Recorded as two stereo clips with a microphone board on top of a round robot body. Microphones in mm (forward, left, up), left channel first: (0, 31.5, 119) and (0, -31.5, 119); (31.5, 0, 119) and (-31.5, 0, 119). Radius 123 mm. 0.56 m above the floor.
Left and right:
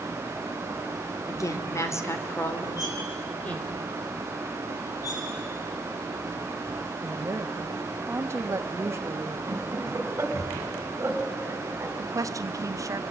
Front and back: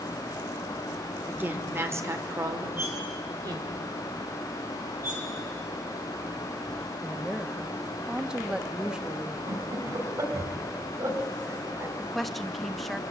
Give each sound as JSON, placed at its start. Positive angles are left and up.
{"t": 1.3, "sound": "a woman speaking", "azimuth_deg": 115, "distance_m": 2.5}
{"t": 2.8, "sound": "cutlery clinking", "azimuth_deg": 125, "distance_m": 5.5}
{"t": 5.0, "sound": "cutlery clinking", "azimuth_deg": 120, "distance_m": 7.5}
{"t": 7.0, "sound": "a woman speaking", "azimuth_deg": -110, "distance_m": 1.3}
{"t": 9.5, "sound": "laughter", "azimuth_deg": -135, "distance_m": 3.0}
{"t": 12.0, "sound": "a woman speaking", "azimuth_deg": -90, "distance_m": 1.3}